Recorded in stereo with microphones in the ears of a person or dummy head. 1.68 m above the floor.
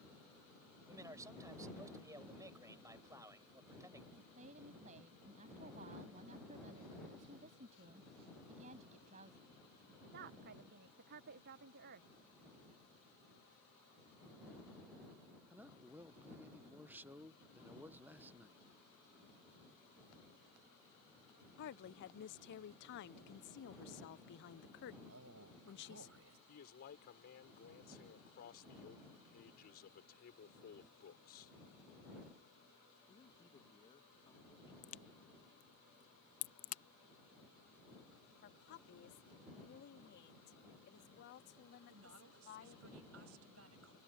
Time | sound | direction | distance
0.9 | a man speaking | 20° right (ahead or behind) | ?
4.2 | a woman speaking | 45° right (ahead or behind) | ?
10.1 | a woman speaking | 55° right (ahead or behind) | ?
15.5 | a man speaking | 15° right (ahead or behind) | ?
21.6 | a woman speaking | 70° left (ahead or behind) | ?
25.1 | a man speaking | 85° right | ?
26.5 | a man speaking | 60° left (ahead or behind) | ?
33.1 | a man speaking | 30° left (ahead or behind) | ?
34.8 | a crack | 45° left (ahead or behind) | ?
38.4 | a woman speaking | 65° left (ahead or behind) | ?
41.9 | a woman speaking | 85° right | ?